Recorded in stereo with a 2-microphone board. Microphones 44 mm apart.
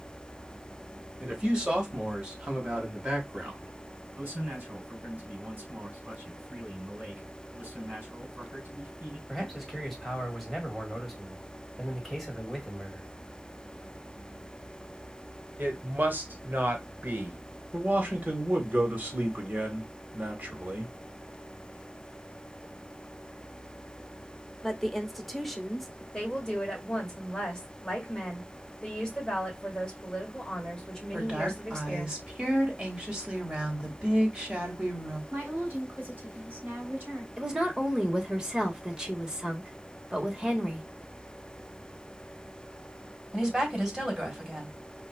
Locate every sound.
1.2 s a man speaking: 20° right (ahead or behind), 1.5 m
4.2 s a man speaking: 40° right (ahead or behind), 4 m
9.3 s a man speaking: centre (ahead or behind), 1.9 m
15.6 s a woman speaking: 45° right (ahead or behind), 1.1 m
17.7 s a man speaking: 35° right (ahead or behind), 1.5 m
24.6 s a woman speaking: 5° left (ahead or behind), 0.9 m
26.1 s a woman speaking: 15° left (ahead or behind), 1.8 m
31.1 s a woman speaking: 20° right (ahead or behind), 1.8 m
35.3 s a woman speaking: 45° right (ahead or behind), 3 m
37.4 s a woman speaking: 15° right (ahead or behind), 1.2 m
43.3 s a woman speaking: 15° right (ahead or behind), 2.5 m